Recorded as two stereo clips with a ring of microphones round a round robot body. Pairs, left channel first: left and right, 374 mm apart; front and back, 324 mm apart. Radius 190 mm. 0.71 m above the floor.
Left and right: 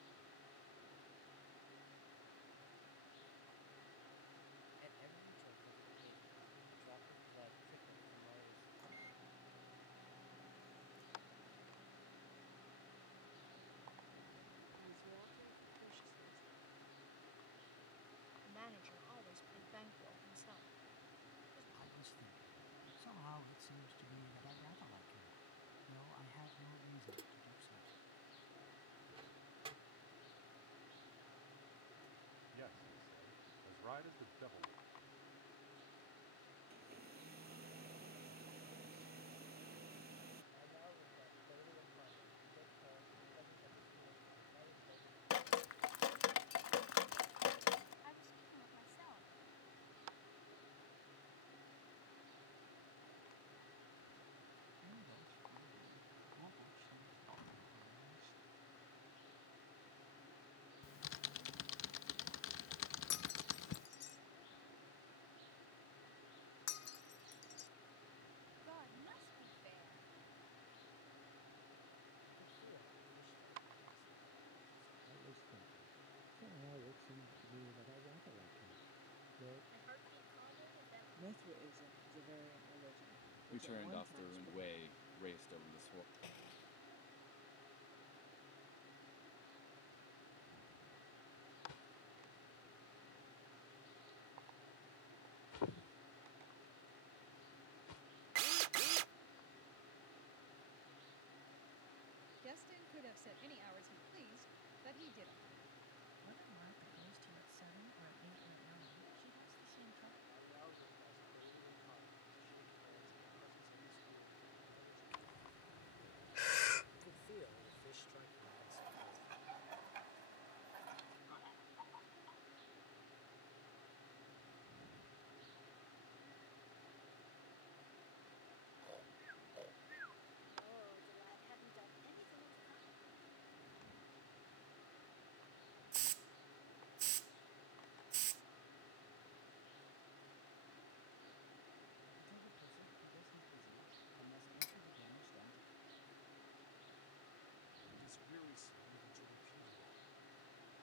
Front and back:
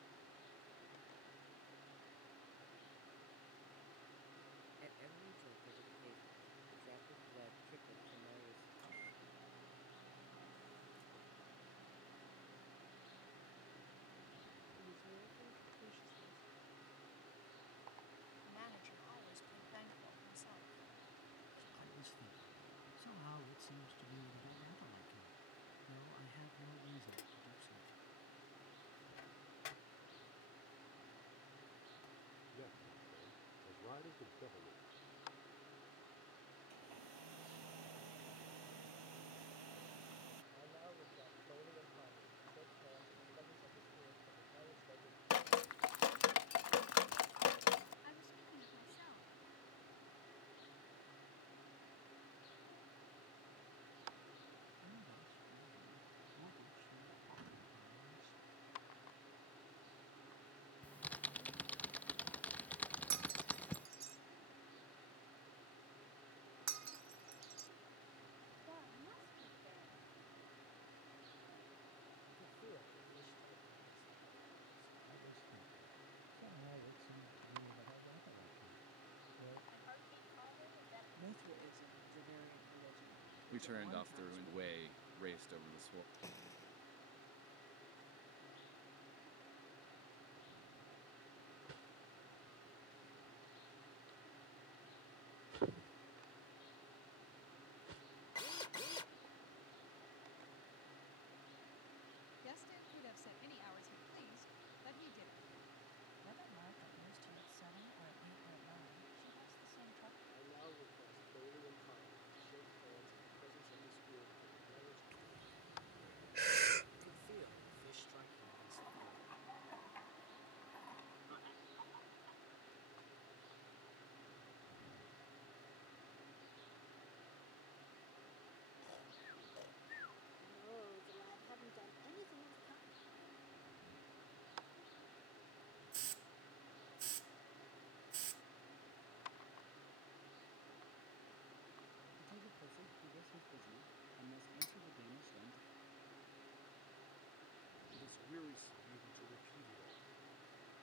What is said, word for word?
At every ritual occasion, a drop of blood trickled from Maria's The manager always played bankroll himself. I was thinking. Somehow it seems to me that I'd rather like him, though I have no reason to do so. Yes, as right as the devil. I now reflect solely upon such cause in the presence of the Spirit of the highest study. I was thinking of myself. Mithraism is a variant religion. We turned off the ruined way, raced over the swamp. Destin could have said any hours he pleased, but he didn't. Whether Margaret used him at seven or at eight or at nine, she has the same trouble. I now request holy and calm to shake hands in the presence of the Spirit of the highest. You could feel the fish striking against the floor. This will is moving to the future.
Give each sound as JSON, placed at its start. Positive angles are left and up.
{"t": 4.8, "sound": "a man speaking", "azimuth_deg": 120}
{"t": 8.8, "sound": "a microwave", "azimuth_deg": -165}
{"t": 14.8, "sound": "a woman speaking", "azimuth_deg": -110}
{"t": 18.4, "sound": "a woman speaking", "azimuth_deg": -5}
{"t": 21.7, "sound": "a man speaking", "azimuth_deg": 50}
{"t": 27.1, "sound": "dishes clattering", "azimuth_deg": -15}
{"t": 32.5, "sound": "a man speaking", "azimuth_deg": -75}
{"t": 36.7, "sound": "a hair dryer", "azimuth_deg": -155}
{"t": 40.5, "sound": "a man speaking", "azimuth_deg": 100}
{"t": 45.3, "sound": "dripping", "azimuth_deg": 40}
{"t": 48.0, "sound": "a woman speaking", "azimuth_deg": 50}
{"t": 54.8, "sound": "a man speaking", "azimuth_deg": -125}
{"t": 57.4, "sound": "a door slam", "azimuth_deg": 135}
{"t": 60.8, "sound": "typing on a keyboard", "azimuth_deg": 80}
{"t": 63.1, "sound": "breaking glass", "azimuth_deg": 140}
{"t": 68.6, "sound": "a woman speaking", "azimuth_deg": -100}
{"t": 72.3, "sound": "a man speaking", "azimuth_deg": 60}
{"t": 75.0, "sound": "a man speaking", "azimuth_deg": -165}
{"t": 79.7, "sound": "a woman speaking", "azimuth_deg": -30}
{"t": 81.2, "sound": "a woman speaking", "azimuth_deg": -160}
{"t": 83.5, "sound": "a man speaking", "azimuth_deg": 150}
{"t": 86.1, "sound": "a door slam", "azimuth_deg": 80}
{"t": 91.7, "sound": "a whoosh", "azimuth_deg": 135}
{"t": 98.3, "sound": "a drill", "azimuth_deg": -80}
{"t": 102.4, "sound": "a woman speaking", "azimuth_deg": -25}
{"t": 106.2, "sound": "a woman speaking", "azimuth_deg": -145}
{"t": 110.3, "sound": "a man speaking", "azimuth_deg": 70}
{"t": 115.1, "sound": "breathing", "azimuth_deg": 115}
{"t": 116.9, "sound": "a man speaking", "azimuth_deg": 155}
{"t": 118.4, "sound": "dishes clattering", "azimuth_deg": -85}
{"t": 121.3, "sound": "laughter", "azimuth_deg": 130}
{"t": 128.8, "sound": "snoring", "azimuth_deg": -5}
{"t": 130.4, "sound": "a woman speaking", "azimuth_deg": 75}
{"t": 135.9, "sound": "a hiss", "azimuth_deg": -120}
{"t": 142.2, "sound": "a man speaking", "azimuth_deg": 115}
{"t": 144.6, "sound": "cutlery clinking", "azimuth_deg": 80}
{"t": 147.9, "sound": "a man speaking", "azimuth_deg": 85}